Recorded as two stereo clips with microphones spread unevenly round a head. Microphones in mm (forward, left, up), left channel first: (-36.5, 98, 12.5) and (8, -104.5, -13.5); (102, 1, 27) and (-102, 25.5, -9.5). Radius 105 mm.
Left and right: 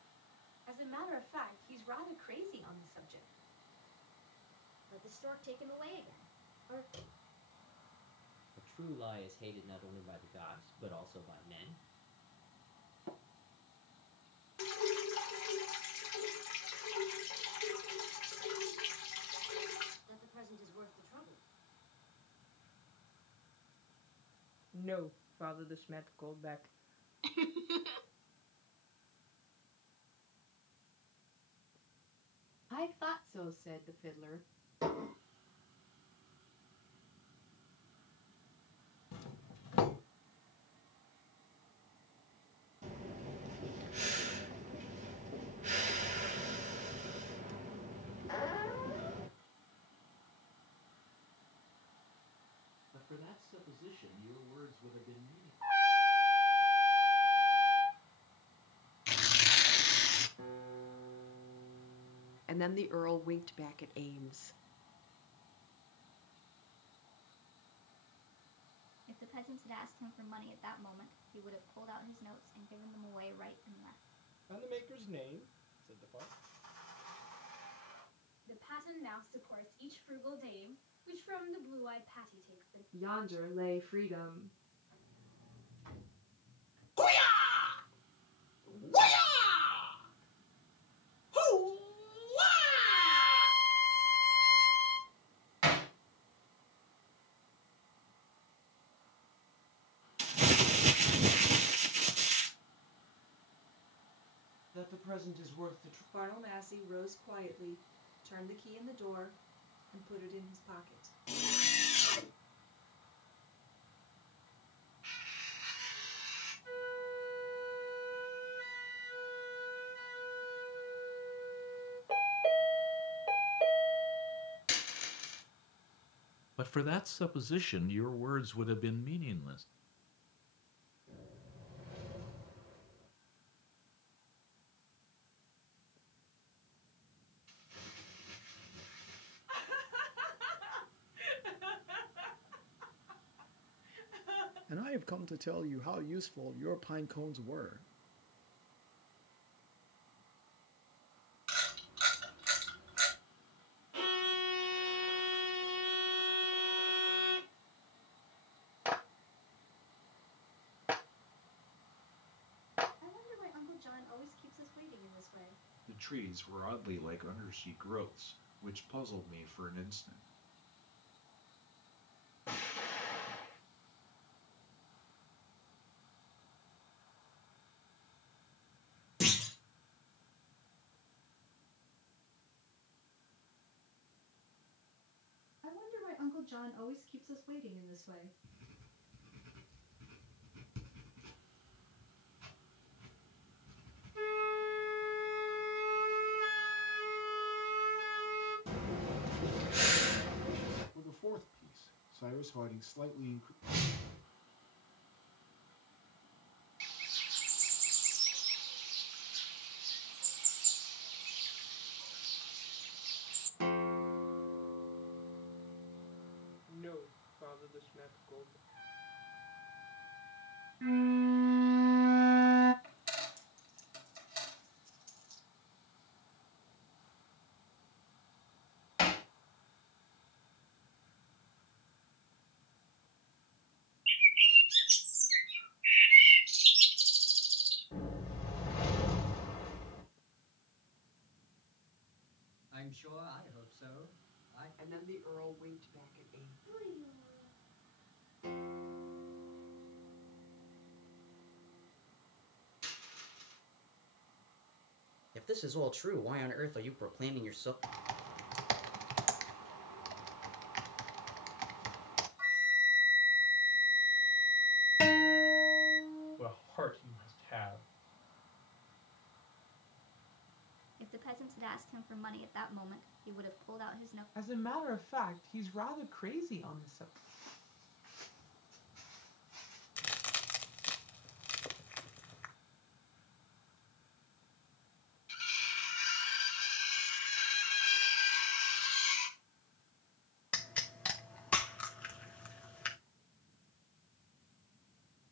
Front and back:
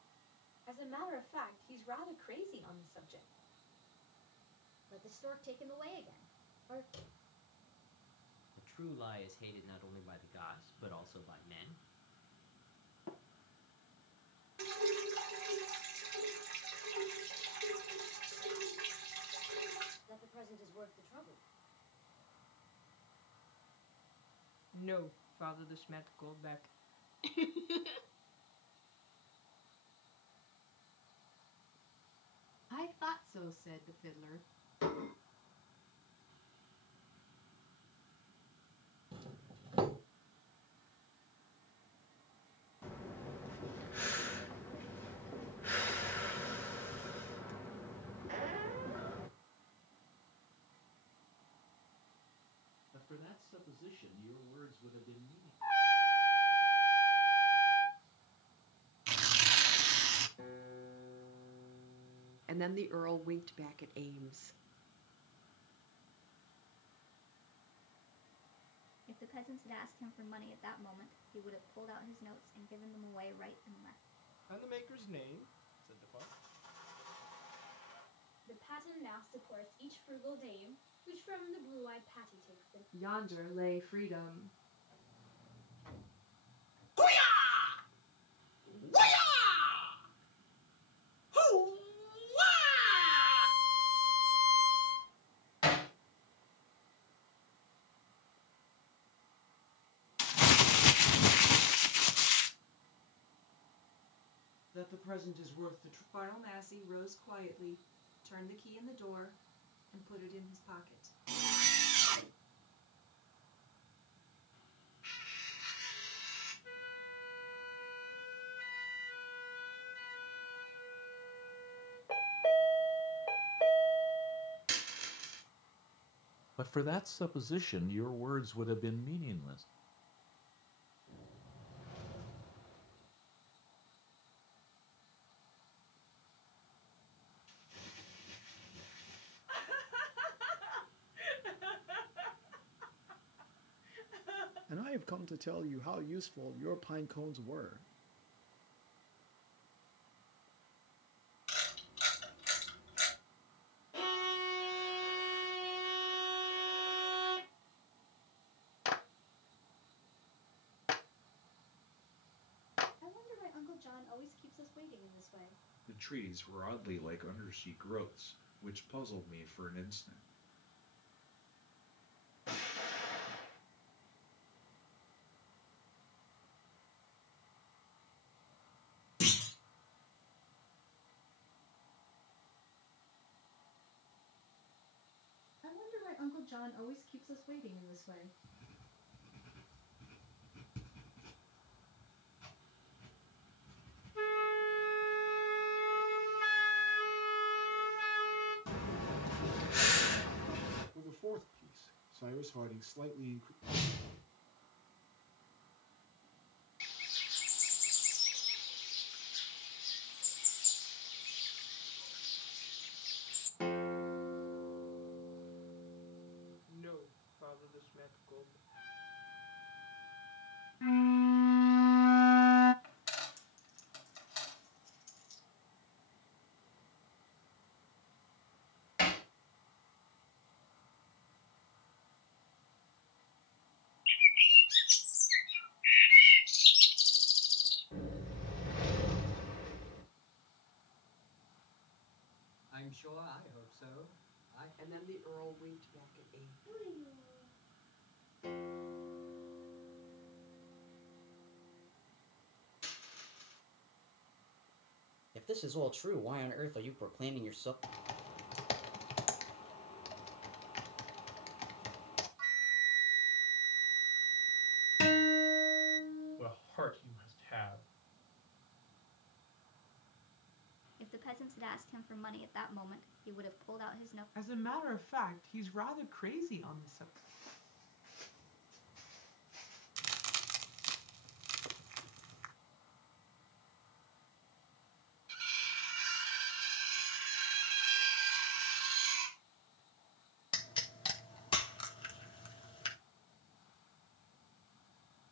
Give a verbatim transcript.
As a matter of fact, he's rather crazy on the subject. Let the stork take him away again. Or... A true lie is hated not only by the gods, but also by men. That the present is worth the trouble. No, Father De Smet called back. I thought so, said the fiddler. But for that supposition, your words would have been meaningless. And then the Earl winked back at Ames. If the peasants had asked him for money at that moment, he would have pulled out his notes and given them away right and left. And the maker's name, said the font. The paten now supports each frugal dame, which from the blue-eyed Patty takes them. Yonder lay freedom. Hoo-yah! Wah-yah! Hoo-wah! That the present is worth the tr- Barnell Massey rose quietly, turned the key in the door, and put it in his pocket. But for that supposition, your words would have been meaningless. And I have come to tell you how useful your pine cones were. John always keeps us waiting in this way. The trees were oddly like undersea growths, which puzzled me for an instant. I wonder why Uncle John always keeps us waiting in this way. For the fourth piece, Cyrus Harding slightly increased. No, Father De Smet called. I'm sure I hope so. I... And then the Earl winked back at Ames. If this is all true, why on earth are you proclaiming yourself? What a heart you must have. If the peasants had asked him for money at that moment, he would have pulled out his note. As a matter of fact, he's rather crazy on the subject.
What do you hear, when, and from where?
0.7 s a woman speaking: 75° right, 5.5 m
4.9 s a woman speaking: 120° right, 1.1 m
6.9 s a drawer: 20° right, 3 m
8.6 s a man speaking: 10° right, 1.0 m
13.1 s tapping: 40° right, 1.4 m
14.6 s dripping: 130° left, 1.3 m
20.1 s a woman speaking: 70° right, 5 m
24.7 s a woman speaking: 5° left, 1.2 m
27.2 s laughter: 70° right, 0.7 m
32.7 s a woman speaking: 20° left, 1.8 m
34.8 s dishes clattering: straight ahead, 1.6 m
39.1 s a doorbell: 110° left, 0.8 m
42.8 s breathing: 50° right, 0.8 m
48.3 s a squeak: 130° left, 0.5 m
52.9 s a man speaking: 55° right, 3 m
55.6 s a trumpet: straight ahead, 0.8 m
59.1 s tearing paper: 150° left, 0.7 m
60.4 s a guitar: 55° right, 3.5 m
62.5 s a woman speaking: 130° left, 0.8 m
69.1 s a woman speaking: 65° right, 2 m
74.5 s a man speaking: 10° right, 1.2 m
76.2 s sawing: 70° right, 6.5 m
78.5 s a woman speaking: 70° right, 6 m
82.9 s a woman speaking: 45° right, 2.0 m
84.9 s a sliding door: 90° right, 3.5 m
87.0 s a shout: 35° left, 2.5 m
92.8 s a violin: 30° right, 3.5 m
95.6 s hammering: 75° right, 4 m
100.2 s crumpling: 15° right, 0.6 m
104.7 s a woman speaking: 40° right, 2.5 m
106.1 s a woman speaking: 40° right, 3.5 m
111.3 s a zipper: 165° left, 0.6 m
115.0 s cutlery clinking: 50° right, 3 m
116.6 s a flute: 35° right, 2.5 m
122.1 s a chime: 20° right, 1.1 m
124.7 s a dropped coin: 130° left, 1.7 m
126.6 s a man speaking: 70° left, 0.6 m
131.1 s a whoosh: 25° right, 2.5 m
137.5 s crumpling: 65° right, 4 m
139.5 s laughter: 65° right, 6.5 m
144.7 s a man speaking: 130° right, 0.5 m
151.5 s a camera shutter: 60° right, 3.5 m
153.9 s a violin: 80° right, 4 m
158.8 s a clap: 10° left, 0.8 m
163.0 s a woman speaking: 70° right, 4 m
165.9 s a man speaking: 50° right, 2 m
172.5 s an explosion: 25° left, 2 m
179.2 s a clunk: 10° left, 1.9 m
185.6 s a woman speaking: 55° right, 2.5 m
188.4 s writing: 85° right, 5 m
194.2 s a flute: 50° right, 3.5 m
198.7 s breathing: 10° right, 2 m
200.9 s a man speaking: 110° left, 1.2 m
203.6 s a whoosh: 75° right, 2.5 m
206.8 s a bird: 50° right, 0.6 m
213.6 s a guitar: 90° right, 1.7 m
216.7 s a woman speaking: 15° left, 2.5 m
218.7 s a trumpet: 45° right, 4 m
220.8 s a flute: 30° right, 0.5 m
222.8 s a dropped coin: 25° right, 2 m
229.0 s hammering: 40° left, 2.5 m
234.1 s a bird: 15° right, 0.7 m
237.9 s a whoosh: 40° left, 2.5 m
242.7 s a man speaking: 30° right, 3.5 m
244.8 s a woman speaking: 70° right, 5 m
246.7 s a child speaking: 90° right, 4 m
248.4 s a guitar: 65° right, 5.5 m
252.8 s a dropped coin: 70° right, 7 m
255.3 s a man speaking: 120° right, 1.0 m
257.8 s typing on a keyboard: 70° right, 0.7 m
262.4 s a flute: 160° right, 0.8 m
265.0 s a guitar: 25° left, 3 m
266.4 s a man speaking: 30° left, 2.5 m
271.0 s a woman speaking: 45° right, 1.1 m
274.4 s a woman speaking: 30° left, 1.6 m
277.1 s footsteps: 55° right, 5 m; by 279.9 s 60° right, 6.5 m
280.0 s a crack: 175° right, 0.8 m
285.3 s cutlery clinking: 150° left, 1.3 m
290.5 s a pop: 30° left, 1.0 m